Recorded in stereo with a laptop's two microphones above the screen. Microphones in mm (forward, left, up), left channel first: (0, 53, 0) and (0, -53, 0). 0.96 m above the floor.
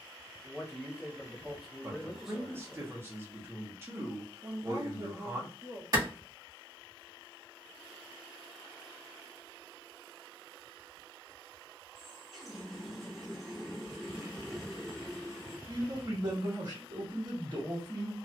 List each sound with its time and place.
0.4 s a man speaking: centre (ahead or behind), 0.9 m
1.8 s a man speaking: 25° right (ahead or behind), 0.9 m
4.4 s a woman speaking: 45° right (ahead or behind), 1.2 m
5.9 s a clap: 40° right (ahead or behind), 1.3 m
11.9 s a running tap: 5° left (ahead or behind), 0.9 m
15.7 s a man speaking: 40° right (ahead or behind), 1.1 m